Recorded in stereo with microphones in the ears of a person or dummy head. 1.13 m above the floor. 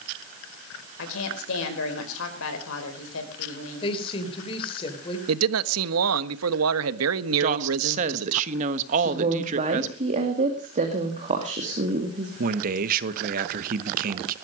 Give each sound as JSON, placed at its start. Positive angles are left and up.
{"t": 1.0, "sound": "a woman speaking", "side_deg": 80, "distance_m": 5.5}
{"t": 3.8, "sound": "a woman speaking", "side_deg": 35, "distance_m": 4.0}
{"t": 5.3, "sound": "a man speaking", "side_deg": -70, "distance_m": 1.2}
{"t": 7.4, "sound": "a woman speaking", "side_deg": -35, "distance_m": 1.5}
{"t": 8.9, "sound": "a woman speaking", "side_deg": -40, "distance_m": 2.5}
{"t": 12.4, "sound": "a man speaking", "side_deg": -40, "distance_m": 1.5}